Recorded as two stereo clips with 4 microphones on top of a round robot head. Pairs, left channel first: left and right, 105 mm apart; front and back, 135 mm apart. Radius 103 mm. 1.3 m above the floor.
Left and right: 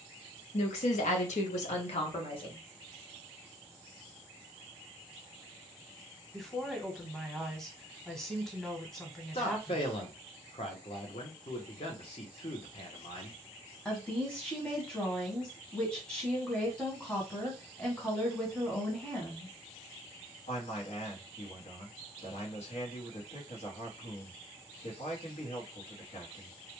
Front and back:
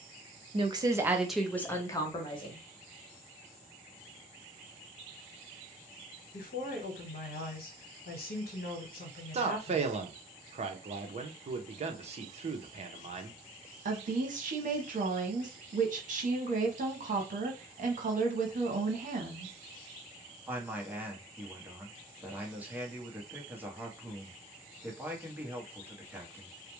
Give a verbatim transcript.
Nooks's attitude was uncompromising. Before I opened my eyes, I seemed to know that something had Stop, happened. Phelan! Cried Gladwin, who had begun to see through the pantomime. Of these she made drawings, which she engraved on copper and colored with her own hands. I might add, he went on, that I'm as handy with a pick as a harpoon. If I can be helpful to the captain,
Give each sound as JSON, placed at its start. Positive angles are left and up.
{"t": 0.5, "sound": "a woman speaking", "azimuth_deg": 130, "distance_m": 0.7}
{"t": 6.3, "sound": "a woman speaking", "azimuth_deg": 5, "distance_m": 1.0}
{"t": 9.3, "sound": "a man speaking", "azimuth_deg": 140, "distance_m": 0.7}
{"t": 13.8, "sound": "a woman speaking", "azimuth_deg": 175, "distance_m": 0.9}
{"t": 20.5, "sound": "a man speaking", "azimuth_deg": 105, "distance_m": 1.0}